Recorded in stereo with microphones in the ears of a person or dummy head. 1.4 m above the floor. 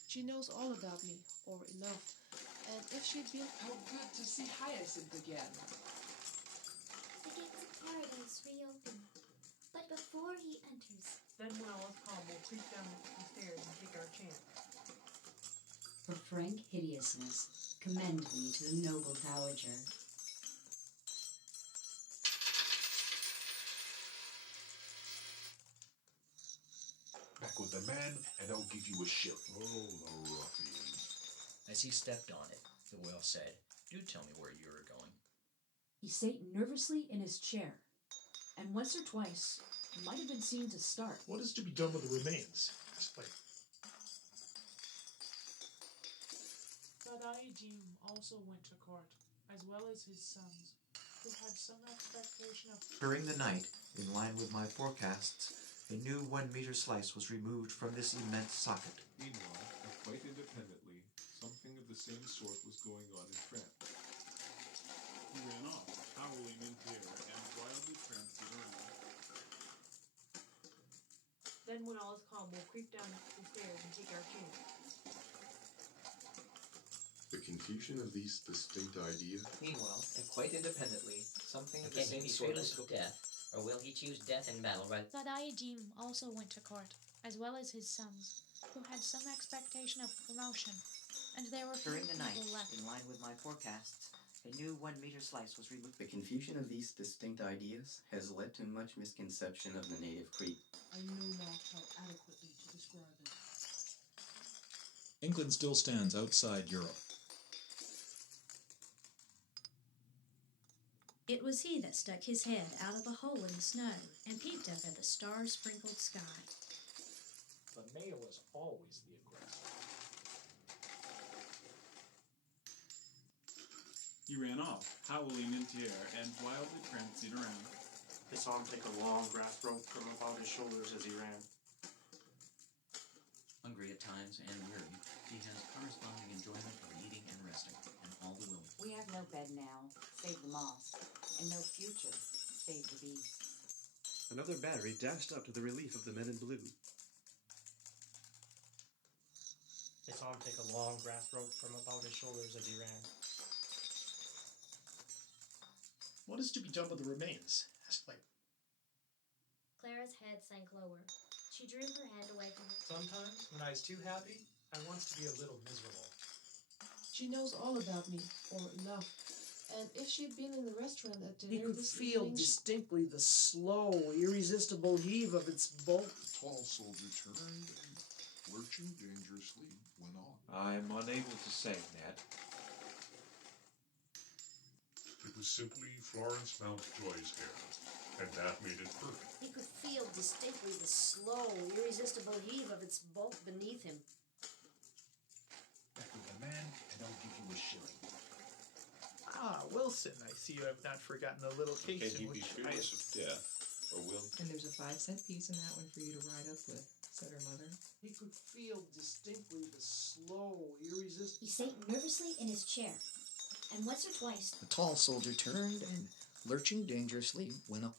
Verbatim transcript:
She knows all about me, or enough. And if she'd be... How good to see Hyacinth again. The gates of paradise reopen. But before he enters... Then Wallace Cobb will creep down the stairs and take our chance. For frank hideousness, commend me to the noble dowager. Back with the man, and I'll give you a ship. Oh, the ruffian. As he stepped on it, the whale said, "Do tell me where you are going." He sate nervously in his chair, and once or twice might have been seen to start. What is to be done with the remains? Explain. Badaijim also went to court, as well as his sons, who had some expectation of... During the night, in line with my forecasts, a new one-meter slice was removed from this immense socket. Meanwhile, and quite independently, something of the same sort was going on in Trent. He ran off, howling in fear, and wildly tramped the urn. Then when all is calm, we'll creep down the stairs and take our chance. The confusion of these distinct ideas... Meanwhile, and quite independently, something of the same sort of death. Or will he choose death in battle, right? Badaijim also went to court, as well as his sons, who had some expectation of promotion, and there were few people left. During the night, in line with my forecasts, a new one-meter slice was removed. The confusion of these distinct ideas has led to much misconception of the native creed. I know not how adequately to describe it. England still stands outside Europe. It was he that stuck his head out of a hole in the snow and peeped up at the star-sprinkled sky. The male is always the aggressor. He ran off, howling in terror, and wildly prancing around. They saw him take a long grass rope from about his shoulders as he ran. Hungry at times and weary, he has corresponding enjoyment of eating and resting, and all the will. We have no bed now, save the moss, and no future, save the beasts. Another battery dashed up to the relief of the men in blue. They saw him take a long grass rope from about his shoulders as he ran. What is to be done with the remains? Asked Claire. Clara's head sank lower. She drew her hand away from her. Sometimes, when I was too happy, I wanted to be a little miserable. She knows all about me, or enough. And if she'd been in the restaurant at dinner... He could feel evening, distinctly the slow, irresistible heave of its bulk. The tall soldier turned and, lurching dangerously, went on. I am unable to say, Ned. It was simply Florence Mountjoy's hair, and that made it perfect. He could feel distinctly the slow, irresistible heave of its bulk beneath him. Back with the man, and I'll give you a shilling. Ah, Wilson, I see you have not forgotten the little case in which I... Can he be fearless of death, or will... And there's a five-cent piece in that one for you to ride up with, said her mother. He could feel distinctly the slow, irresistible... He sat nervously in his chair, and once or twice... The tall soldier turned and, lurching dangerously, went up.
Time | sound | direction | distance
0.1 | a woman speaking | 50° right (ahead or behind) | 0.5 m
3.6 | a woman speaking | 30° left (ahead or behind) | 1.6 m
7.2 | a woman speaking | 70° right (ahead or behind) | 0.8 m
11.4 | a woman speaking | 5° left (ahead or behind) | 1.5 m
16.1 | a woman speaking | 45° right (ahead or behind) | 1.3 m
22.2 | a dropped coin | 35° right (ahead or behind) | 1.4 m
27.4 | a man speaking | 25° right (ahead or behind) | 0.7 m
29.5 | a man speaking | 40° left (ahead or behind) | 1.4 m
31.7 | a man speaking | 65° right (ahead or behind) | 0.9 m
36.0 | a woman speaking | 5° right (ahead or behind) | 1.0 m
41.3 | a man speaking | 10° right (ahead or behind) | 1.2 m
47.0 | a woman speaking | 75° right (ahead or behind) | 0.7 m
53.0 | a man speaking | 75° right (ahead or behind) | 0.8 m
59.2 | a man speaking | 65° left (ahead or behind) | 1.8 m
65.3 | a man speaking | 65° right (ahead or behind) | 0.6 m
71.7 | a woman speaking | 30° right (ahead or behind) | 1.2 m
77.3 | a man speaking | 30° left (ahead or behind) | 1.7 m
79.6 | a man speaking | 80° left | 1.1 m
81.8 | a man speaking | 70° left (ahead or behind) | 1.6 m
85.1 | a woman speaking | centre (ahead or behind) | 0.5 m
91.8 | a man speaking | 10° left (ahead or behind) | 0.9 m
96.0 | a man speaking | 60° left (ahead or behind) | 1.1 m
100.9 | a woman speaking | 20° right (ahead or behind) | 1.4 m
105.2 | a man speaking | 20° left (ahead or behind) | 0.5 m
111.3 | a woman speaking | 70° left (ahead or behind) | 0.7 m
117.8 | a man speaking | 20° right (ahead or behind) | 1.1 m
124.3 | a man speaking | 70° left (ahead or behind) | 0.9 m
128.3 | a man speaking | 70° left (ahead or behind) | 1.3 m
133.6 | a man speaking | 65° left (ahead or behind) | 0.9 m
138.8 | a woman speaking | 5° left (ahead or behind) | 1.1 m
144.3 | a man speaking | 50° right (ahead or behind) | 0.5 m
150.1 | a man speaking | 40° right (ahead or behind) | 0.7 m
156.3 | a man speaking | 35° left (ahead or behind) | 1.5 m
159.8 | a woman speaking | 70° left (ahead or behind) | 1.2 m
162.8 | a man speaking | 15° left (ahead or behind) | 1.6 m
167.1 | a woman speaking | 30° right (ahead or behind) | 1.3 m
171.5 | a woman speaking | 60° left (ahead or behind) | 0.6 m
176.2 | a man speaking | 50° left (ahead or behind) | 0.8 m
180.5 | a man speaking | 30° left (ahead or behind) | 0.7 m
185.2 | a man speaking | 70° left (ahead or behind) | 1.6 m
189.4 | a woman speaking | 65° right (ahead or behind) | 0.7 m
195.9 | a man speaking | 10° right (ahead or behind) | 1.3 m
199.3 | a man speaking | 70° left (ahead or behind) | 0.6 m
201.8 | a man speaking | 45° right (ahead or behind) | 1.0 m
204.4 | a woman speaking | 40° left (ahead or behind) | 0.6 m
208.0 | a woman speaking | 10° right (ahead or behind) | 1.2 m
211.4 | a woman speaking | 45° right (ahead or behind) | 1.1 m
214.6 | a man speaking | 30° left (ahead or behind) | 0.6 m